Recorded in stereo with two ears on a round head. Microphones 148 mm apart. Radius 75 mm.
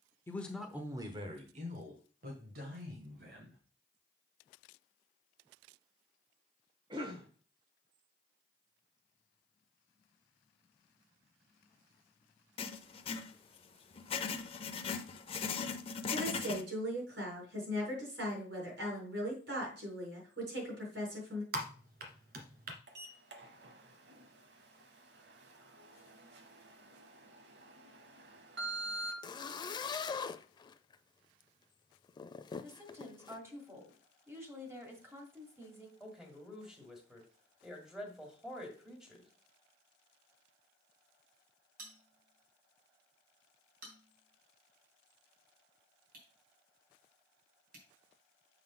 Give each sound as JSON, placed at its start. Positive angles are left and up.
{"t": 0.3, "sound": "a man speaking", "side_deg": 15, "distance_m": 1.0}
{"t": 6.9, "sound": "a cough", "side_deg": -25, "distance_m": 1.2}
{"t": 12.6, "sound": "writing", "side_deg": 30, "distance_m": 0.6}
{"t": 16.1, "sound": "a woman speaking", "side_deg": -70, "distance_m": 4.5}
{"t": 21.5, "sound": "typing on a keyboard", "side_deg": -60, "distance_m": 1.5}
{"t": 22.9, "sound": "a sliding door", "side_deg": -70, "distance_m": 1.0}
{"t": 29.2, "sound": "a zipper", "side_deg": 25, "distance_m": 0.5}
{"t": 32.6, "sound": "a woman speaking", "side_deg": -15, "distance_m": 2.0}
{"t": 36.0, "sound": "a man speaking", "side_deg": -5, "distance_m": 1.8}
{"t": 41.8, "sound": "a bell", "side_deg": -55, "distance_m": 3.0}